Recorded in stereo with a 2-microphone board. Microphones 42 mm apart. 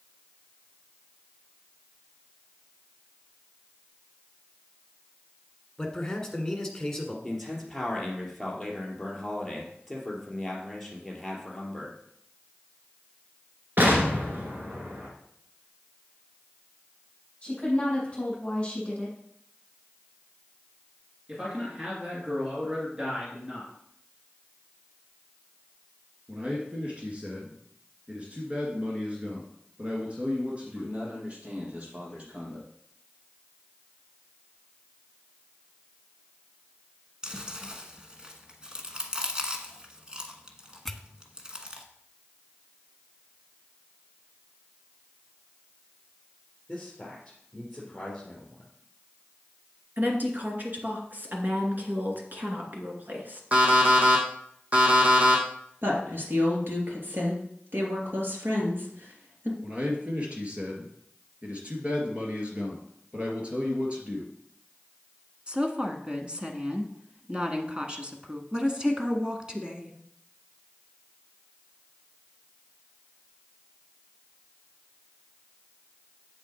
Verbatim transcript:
But perhaps the meanest case of all. The intense power Ingrid felt later in Burnt Holiday differed from the admiration he had had for Humbert. She could not have told why she did it. If I cannot have that girl, I would rather die than not. When I had finished, he said, "It is too bad the money is gone, but I will tell you what to do." He did not understand his father's conduct. This fact need surprise no one. An empty cartridge box, a man killed, cannot be replaced. But, as the old Duke had said, they were close friends. When I had finished, he said, "It is too bad the money is gone, but I will tell you what to do." So far good, said Anne, nodding cautious approval. Let us take our walk today.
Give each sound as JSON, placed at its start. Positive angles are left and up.
{"t": 5.8, "sound": "a man speaking", "side_deg": 15, "distance_m": 1.7}
{"t": 7.2, "sound": "a man speaking", "side_deg": 5, "distance_m": 2.5}
{"t": 13.8, "sound": "an explosion", "side_deg": -50, "distance_m": 2.5}
{"t": 17.4, "sound": "a woman speaking", "side_deg": 20, "distance_m": 4.5}
{"t": 21.3, "sound": "a man speaking", "side_deg": -20, "distance_m": 3.0}
{"t": 26.3, "sound": "a man speaking", "side_deg": -30, "distance_m": 2.0}
{"t": 30.6, "sound": "a man speaking", "side_deg": -35, "distance_m": 5.0}
{"t": 37.2, "sound": "chewing", "side_deg": -20, "distance_m": 1.1}
{"t": 40.9, "sound": "a pop", "side_deg": 5, "distance_m": 0.7}
{"t": 46.7, "sound": "a man speaking", "side_deg": 10, "distance_m": 3.5}
{"t": 50.0, "sound": "a woman speaking", "side_deg": -50, "distance_m": 2.0}
{"t": 53.5, "sound": "an alarm clock", "side_deg": -35, "distance_m": 2.5}
{"t": 55.8, "sound": "a woman speaking", "side_deg": -60, "distance_m": 3.5}
{"t": 59.6, "sound": "a man speaking", "side_deg": -30, "distance_m": 2.5}
{"t": 65.5, "sound": "a woman speaking", "side_deg": -25, "distance_m": 1.3}
{"t": 68.5, "sound": "a woman speaking", "side_deg": -20, "distance_m": 1.4}